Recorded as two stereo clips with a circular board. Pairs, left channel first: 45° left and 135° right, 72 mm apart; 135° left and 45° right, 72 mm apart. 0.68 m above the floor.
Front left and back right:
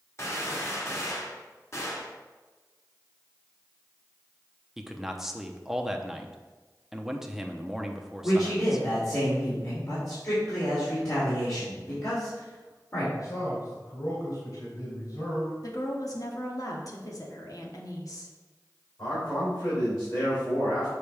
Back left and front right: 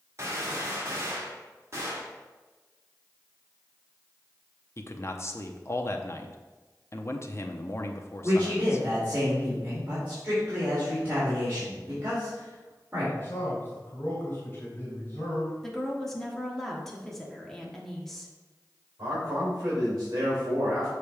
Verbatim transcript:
He could not sleep all that night, and went to him in the morning before Which he did sunrise. that same evening, but strictly as retaliation, because right. Besides, the Carokas which had been reserved, The girl was never allowed to visit her Aunt Anise. Our confidence, therefore, after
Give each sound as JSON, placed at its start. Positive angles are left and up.
{"t": 0.2, "sound": "a gunshot", "azimuth_deg": 0, "distance_m": 1.7}
{"t": 4.8, "sound": "a man speaking", "azimuth_deg": 145, "distance_m": 0.7}
{"t": 8.2, "sound": "a man speaking", "azimuth_deg": 15, "distance_m": 2.5}
{"t": 13.2, "sound": "a man speaking", "azimuth_deg": 75, "distance_m": 2.0}
{"t": 15.6, "sound": "a woman speaking", "azimuth_deg": 50, "distance_m": 1.3}
{"t": 19.0, "sound": "a man speaking", "azimuth_deg": 5, "distance_m": 3.5}